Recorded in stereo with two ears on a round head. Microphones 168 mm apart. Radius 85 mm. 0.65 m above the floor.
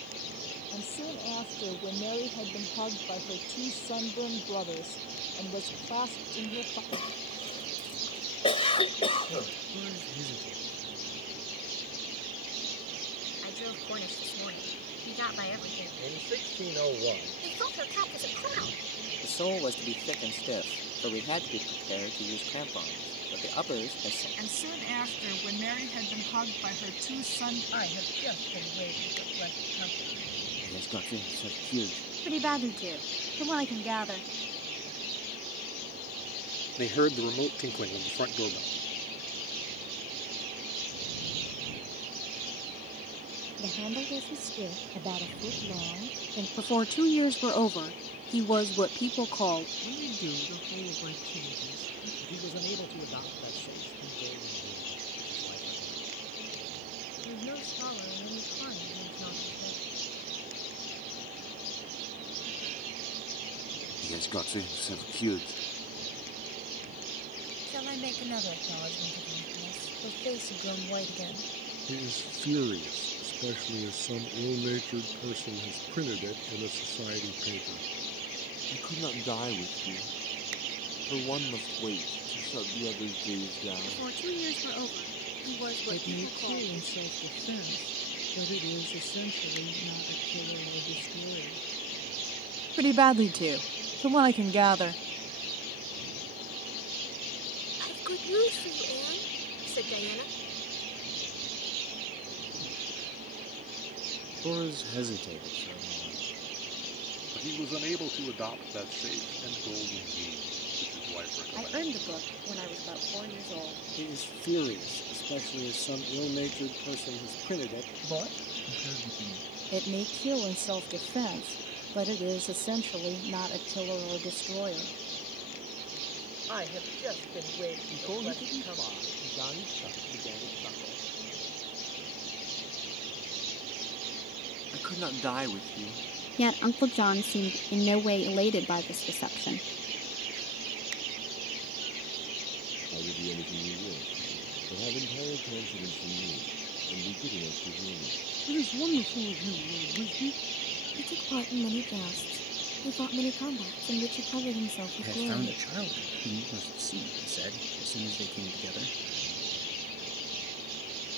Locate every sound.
0.7 s a woman speaking: 30° left (ahead or behind)
6.9 s a cough: 30° left (ahead or behind)
9.7 s a man speaking: 70° right (ahead or behind)
13.4 s a woman speaking: 75° left (ahead or behind)
16.0 s a man speaking: 65° right (ahead or behind)
17.4 s a woman speaking: 50° right (ahead or behind)
19.2 s a man speaking: 30° left (ahead or behind)
24.4 s a woman speaking: 50° right (ahead or behind)
27.7 s a woman speaking: 55° left (ahead or behind)
30.6 s a man speaking: 25° left (ahead or behind)
32.2 s a woman speaking: 5° right (ahead or behind)
36.8 s a man speaking: 45° left (ahead or behind)
43.6 s a woman speaking: 20° right (ahead or behind)
46.6 s a woman speaking: 25° left (ahead or behind)
49.8 s a woman speaking: 50° left (ahead or behind)
52.2 s a man speaking: 65° left (ahead or behind)
57.2 s a woman speaking: 70° left (ahead or behind)
64.0 s a man speaking: 25° left (ahead or behind)
67.7 s a woman speaking: 45° right (ahead or behind)
70.0 s a woman speaking: 50° left (ahead or behind)
71.9 s a man speaking: 45° right (ahead or behind)
78.7 s a man speaking: 25° left (ahead or behind)
83.9 s a woman speaking: 55° left (ahead or behind)
85.9 s a woman speaking: 75° left (ahead or behind)
92.8 s a woman speaking: 25° right (ahead or behind)
97.8 s a woman speaking: 70° left (ahead or behind)
104.4 s a man speaking: 25° right (ahead or behind)
107.3 s a man speaking: 5° right (ahead or behind)
111.5 s a woman speaking: 15° right (ahead or behind)
114.0 s a man speaking: 40° left (ahead or behind)
118.0 s a man speaking: 5° right (ahead or behind)
119.7 s a woman speaking: 25° right (ahead or behind)
126.5 s a woman speaking: 15° right (ahead or behind)
127.9 s a man speaking: 5° right (ahead or behind)
134.7 s a man speaking: 10° right (ahead or behind)
136.4 s a woman speaking: 30° left (ahead or behind)
142.9 s a man speaking: 30° left (ahead or behind)
148.5 s a man speaking: 15° left (ahead or behind)
151.0 s a woman speaking: 20° left (ahead or behind)
155.0 s a man speaking: 20° right (ahead or behind)